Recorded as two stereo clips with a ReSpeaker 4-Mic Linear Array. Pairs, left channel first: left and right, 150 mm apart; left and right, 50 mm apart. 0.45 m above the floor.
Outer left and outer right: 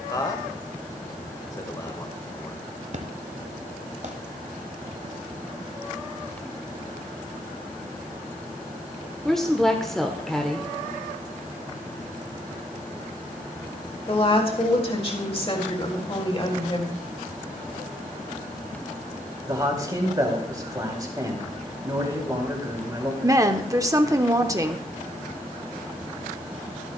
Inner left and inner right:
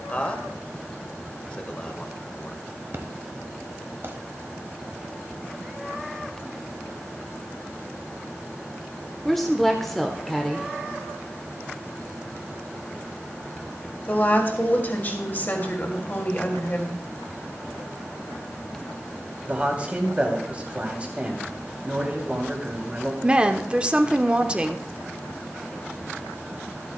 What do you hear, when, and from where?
0.1 s a man speaking: 25° left (ahead or behind), 1.6 m
2.9 s an explosion: 50° right (ahead or behind), 1.0 m
9.2 s a woman speaking: 5° left (ahead or behind), 1.0 m
14.1 s a woman speaking: 40° left (ahead or behind), 2 m
19.4 s a man speaking: 25° right (ahead or behind), 2.5 m
23.2 s a woman speaking: 20° right (ahead or behind), 0.9 m